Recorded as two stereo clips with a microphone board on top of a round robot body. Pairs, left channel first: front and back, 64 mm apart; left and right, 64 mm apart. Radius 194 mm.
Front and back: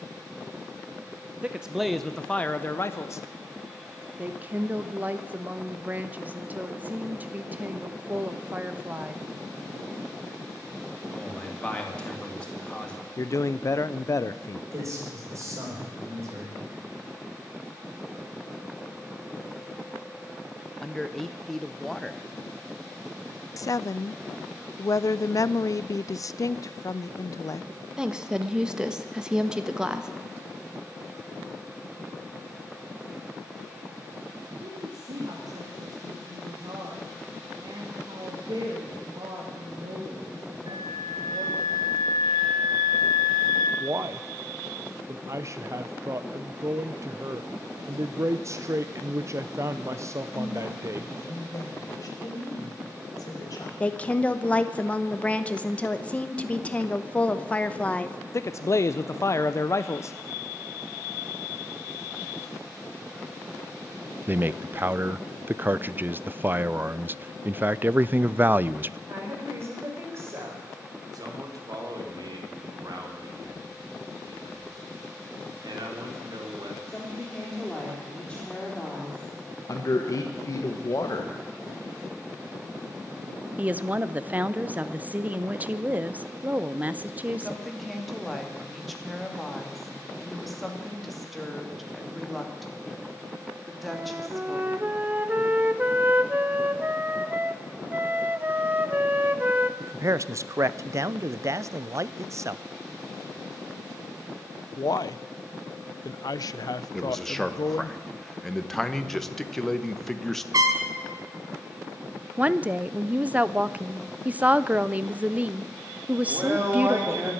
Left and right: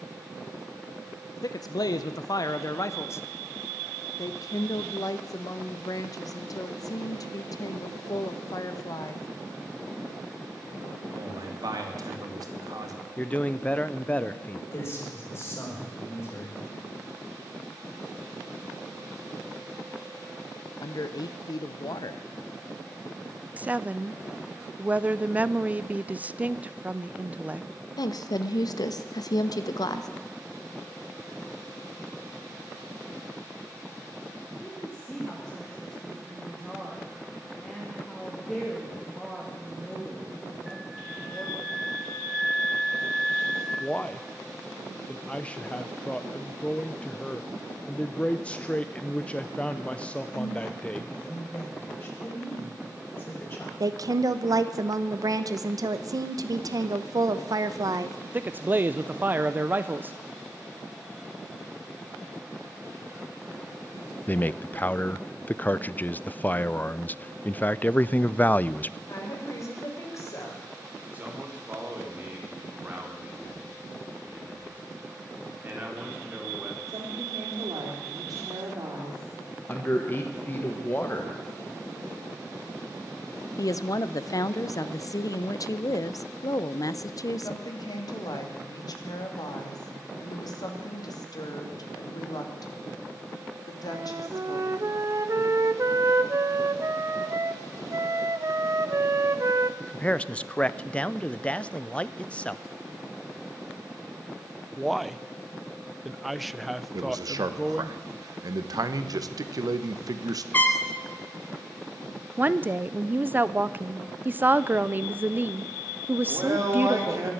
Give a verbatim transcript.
Thickets blazed with the fire of their rifles. They kindled lights among the branches until it seemed to be tangled full of fireflies. Oh, my vile trembling, Sukad. You're doing better and better, King. This is the son of misery. Under eight feet of water. Seven. Whether the memory be distinct from the intellect. Thanks, said Eustace, as he emptied the glass. See how things are, and how very far from the Why? That I should have thought of going to her in the great strait in which I found myself on that day. They kindled lights among the branches until it seemed to be tangled full of fireflies. Thickets blazed with the fire of their rifles. They make the powder, the cartridges, the firearms. In fact, everything of value is. I have reason to think so. Someone's following me around. And I want to know what. Something came to life each pair of eyes. Under eight feet of water. He is one of the founders of the city in which he lives, Lowell, Massachusetts. Something came to life in each pair of eyes. He was something disturbed and reluctant. The Duchess spoke. Comparison is correct, down to the dazzling light itself. Why? Then I should have thought. There was a sharp crack, and the tiny gesticulating figures. One day, when he was out walking, he saw a girl named Zélie, who was so well, beautiful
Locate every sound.
1.4 s a man speaking: 110° left, 0.8 m; by 3.3 s 40° left, 1.0 m
4.2 s a woman speaking: 115° left, 1.1 m
11.2 s a man speaking: 75° right, 3 m
13.2 s a man speaking: 25° left, 0.6 m
14.7 s a man speaking: 135° left, 4.5 m
20.8 s a man speaking: 85° left, 0.6 m
23.6 s a woman speaking: 25° right, 0.5 m
28.0 s a woman speaking: 100° left, 1.2 m
34.6 s a woman speaking: 175° left, 2.5 m
40.7 s a flute: 175° left, 1.0 m
43.8 s a man speaking: 155° left, 0.8 m
50.3 s a woman speaking: 35° left, 5.5 m
53.8 s a woman speaking: 70° right, 1.1 m
58.3 s a man speaking: 35° right, 0.6 m
64.3 s a man speaking: 140° left, 0.5 m
69.1 s a woman speaking: 130° left, 4 m
71.1 s a man speaking: 155° right, 4 m
76.9 s a woman speaking: 80° right, 3.5 m
79.7 s a man speaking: 30° left, 1.3 m
83.6 s a woman speaking: 115° left, 0.8 m
87.4 s a woman speaking: 90° left, 2.5 m
93.9 s a flute: 120° right, 0.9 m
99.8 s a man speaking: 155° left, 0.7 m
104.8 s a man speaking: straight ahead, 0.6 m
106.9 s a man speaking: 85° right, 1.3 m
110.5 s a trumpet: 150° left, 1.5 m
112.4 s a woman speaking: 125° right, 0.8 m
116.3 s a man speaking: 130° right, 4 m